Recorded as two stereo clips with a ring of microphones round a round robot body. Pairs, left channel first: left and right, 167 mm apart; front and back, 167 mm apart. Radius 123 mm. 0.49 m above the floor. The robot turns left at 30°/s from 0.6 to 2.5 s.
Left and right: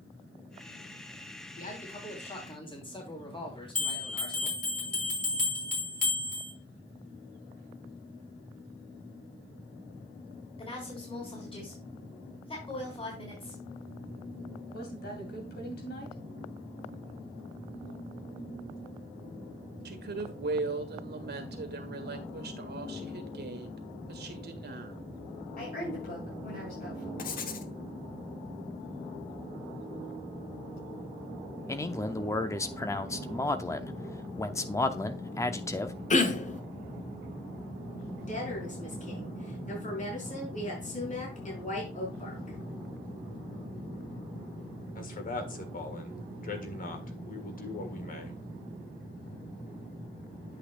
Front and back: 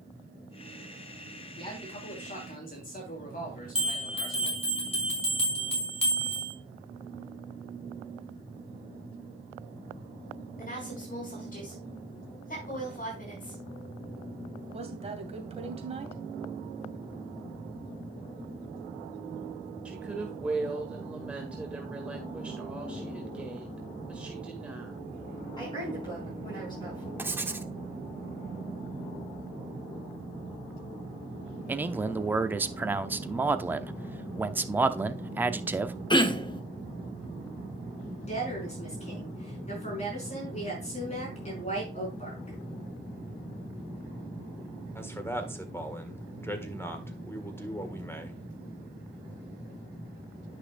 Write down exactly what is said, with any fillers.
He added a couple of shotguns and several revolvers to my own arsenal. Then add some small sausages. Let boil five minutes. Wasn't that a good pudding tonight? She could have wailed and lamented and relinquished all she had gained, but she did not. I earned the book when I was about four. In England, the word is pronounced maudlin, whence maudlin, adjective. Dead earnest, Miss King. And for medicine, we had sumac and white oak bark. As for that, said Balin, dread you not. We will do what we may.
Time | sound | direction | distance
1.6 | a man speaking | 60° left | 3.5 m
3.8 | a bell | 55° left | 4.5 m
10.6 | a woman speaking | 35° left | 5 m
14.7 | a woman speaking | 130° left | 2.5 m
19.9 | a woman speaking | 95° right | 1.6 m
25.6 | a woman speaking | 65° left | 6 m
27.2 | writing | 105° left | 0.9 m
31.7 | a man speaking | 120° left | 0.7 m
36.1 | throat clearing | 55° left | 1.1 m
38.3 | a woman speaking | 50° left | 4.5 m
45.0 | a man speaking | 75° left | 1.7 m